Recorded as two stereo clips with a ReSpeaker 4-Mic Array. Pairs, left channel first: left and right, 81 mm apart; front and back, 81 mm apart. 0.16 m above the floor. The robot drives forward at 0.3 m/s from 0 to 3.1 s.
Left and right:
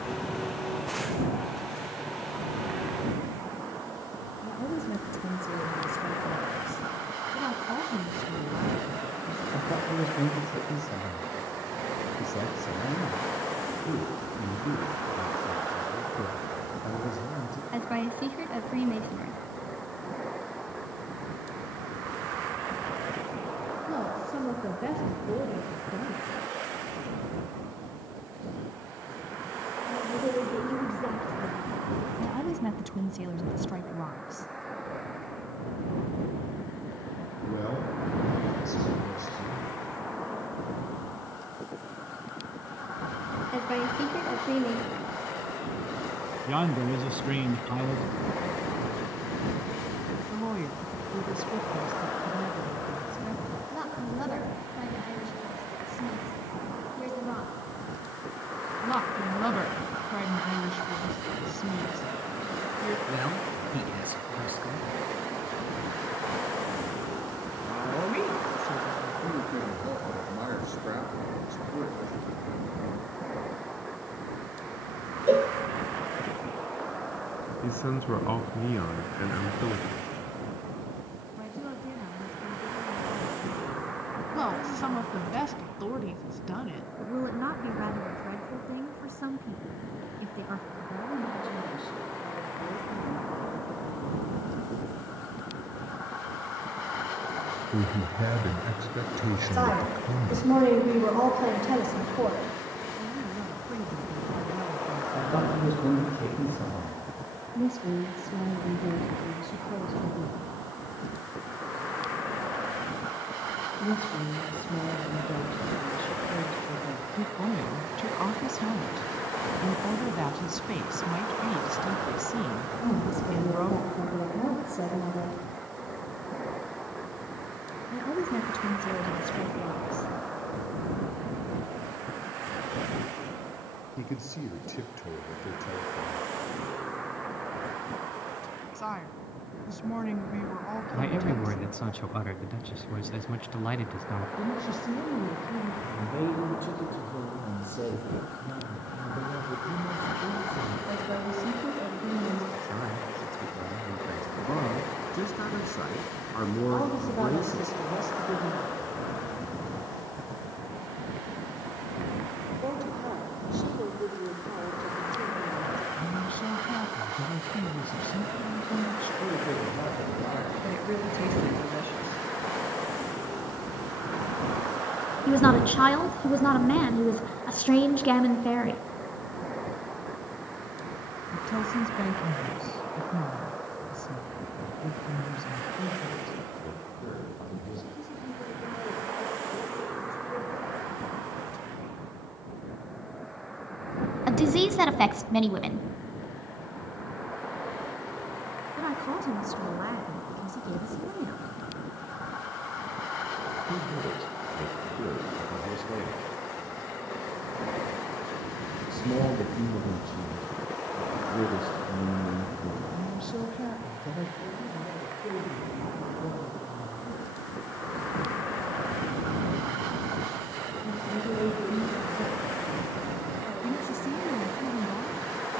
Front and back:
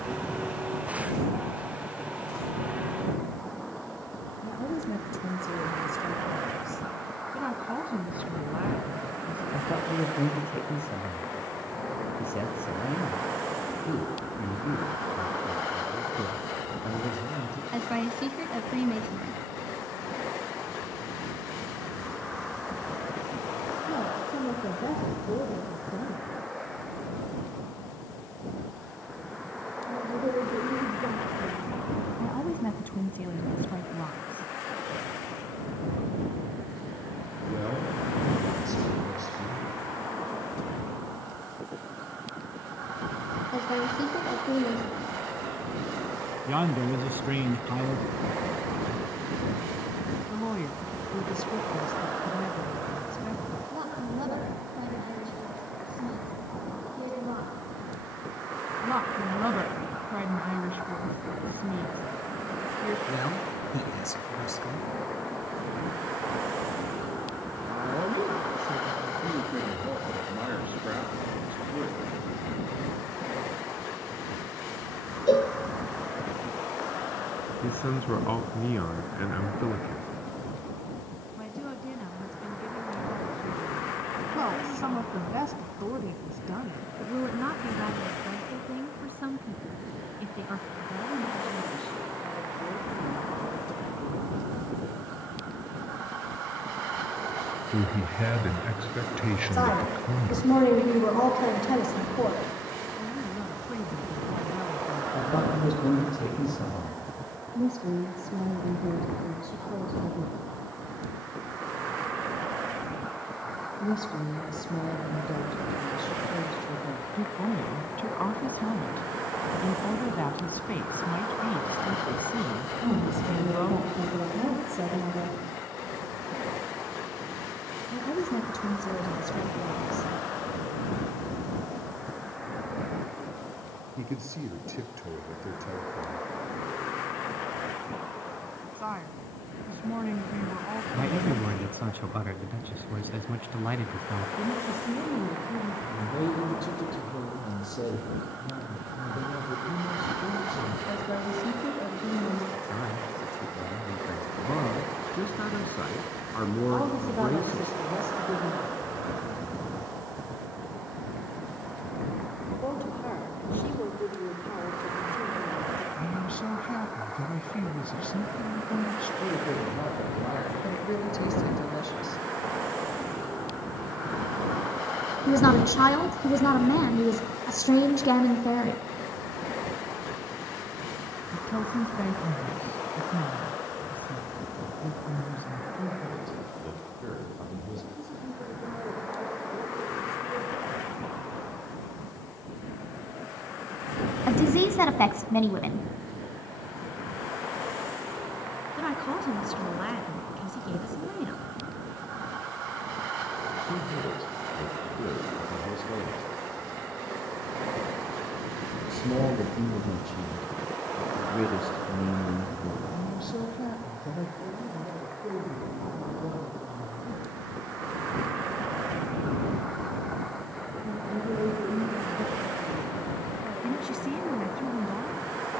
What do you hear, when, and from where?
4.4 s a woman speaking: 40° left, 3.5 m
7.3 s a woman speaking: 120° right, 1.8 m
9.5 s a man speaking: 55° left, 4 m
13.9 s a man speaking: 55° left, 4 m
17.7 s a woman speaking: 125° right, 1.2 m
23.9 s a woman speaking: straight ahead, 3.5 m
29.9 s a woman speaking: 175° left, 4.5 m
32.2 s a woman speaking: 5° right, 1.1 m
37.5 s a man speaking: 140° left, 5.5 m
43.5 s a woman speaking: 20° left, 3.5 m
46.5 s a man speaking: 145° right, 1.1 m
50.3 s a woman speaking: 55° right, 1.1 m
53.7 s a woman speaking: 175° right, 8.5 m
58.8 s a woman speaking: 170° left, 1.7 m
63.1 s a man speaking: 30° right, 2.5 m
67.6 s a woman speaking: straight behind, 3 m
69.2 s a man speaking: 115° right, 3.5 m
75.3 s a cowbell: 30° right, 3 m
77.6 s a man speaking: 45° left, 1.3 m
81.4 s a woman speaking: 75° right, 1.5 m
84.3 s a woman speaking: straight behind, 1.5 m
87.0 s a woman speaking: 125° right, 1.4 m
90.8 s a woman speaking: 75° left, 5 m
97.7 s a man speaking: 105° right, 2 m
99.5 s a woman speaking: 30° right, 7.5 m
103.0 s a man speaking: 80° right, 1.9 m
105.1 s a man speaking: 25° left, 8.5 m
107.5 s a woman speaking: 175° right, 3 m
113.8 s a woman speaking: 20° left, 4.5 m
117.2 s a woman speaking: 20° right, 1.1 m
122.8 s a woman speaking: 135° left, 6.5 m
127.9 s a woman speaking: 15° left, 3 m
134.0 s a man speaking: 135° left, 3 m
138.8 s a woman speaking: 175° left, 1.0 m
140.9 s a man speaking: 150° left, 1.3 m
144.4 s a woman speaking: 55° left, 5 m
145.8 s a man speaking: 30° left, 6 m
150.9 s a woman speaking: 40° right, 7 m
152.5 s a man speaking: 50° right, 3 m
154.4 s a man speaking: 55° left, 1.5 m
156.7 s a woman speaking: 120° left, 7 m
162.6 s a woman speaking: 60° right, 5 m
165.9 s a man speaking: 50° left, 1.2 m
169.2 s a man speaking: 55° left, 8 m
170.6 s a woman speaking: 30° right, 3.5 m
175.3 s a woman speaking: 25° left, 2.0 m
181.3 s a woman speaking: 20° left, 1.4 m
185.7 s a man speaking: 90° left, 8 m
187.9 s a man speaking: 130° left, 8.5 m
194.3 s a woman speaking: 5° right, 1.3 m
198.8 s a woman speaking: 100° right, 2 m
203.7 s a man speaking: 5° right, 5.5 m
208.9 s a man speaking: 85° left, 3 m
212.9 s a man speaking: 10° left, 5 m
214.4 s a man speaking: 125° left, 9 m
220.8 s a woman speaking: 160° left, 7 m
223.6 s a woman speaking: 105° left, 1.3 m